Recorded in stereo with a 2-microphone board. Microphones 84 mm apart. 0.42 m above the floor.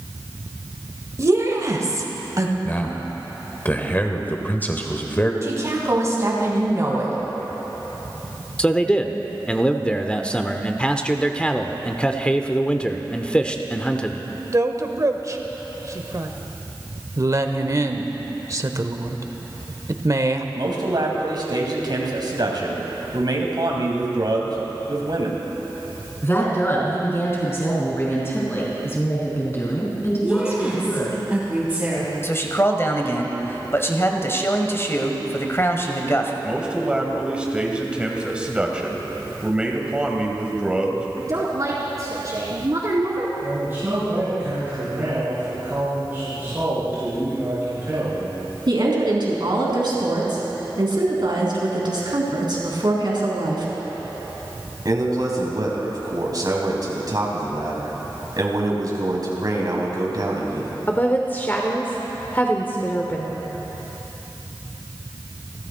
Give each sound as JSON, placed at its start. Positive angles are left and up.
{"t": 1.2, "sound": "a woman speaking", "side_deg": -40, "distance_m": 1.7}
{"t": 2.6, "sound": "a man speaking", "side_deg": 20, "distance_m": 1.7}
{"t": 5.4, "sound": "a woman speaking", "side_deg": -35, "distance_m": 4.0}
{"t": 8.6, "sound": "a man speaking", "side_deg": 10, "distance_m": 0.9}
{"t": 14.5, "sound": "a woman speaking", "side_deg": -40, "distance_m": 1.3}
{"t": 17.2, "sound": "a woman speaking", "side_deg": -40, "distance_m": 1.1}
{"t": 20.6, "sound": "a man speaking", "side_deg": -55, "distance_m": 3.0}
{"t": 26.2, "sound": "a woman speaking", "side_deg": 30, "distance_m": 4.5}
{"t": 30.2, "sound": "a woman speaking", "side_deg": -15, "distance_m": 3.0}
{"t": 32.2, "sound": "a man speaking", "side_deg": 30, "distance_m": 1.8}
{"t": 36.4, "sound": "a man speaking", "side_deg": -15, "distance_m": 2.5}
{"t": 41.2, "sound": "a woman speaking", "side_deg": -45, "distance_m": 4.0}
{"t": 43.4, "sound": "a man speaking", "side_deg": -25, "distance_m": 7.0}
{"t": 48.7, "sound": "a woman speaking", "side_deg": -60, "distance_m": 4.0}
{"t": 54.9, "sound": "a man speaking", "side_deg": -50, "distance_m": 3.5}
{"t": 60.9, "sound": "a woman speaking", "side_deg": 25, "distance_m": 1.3}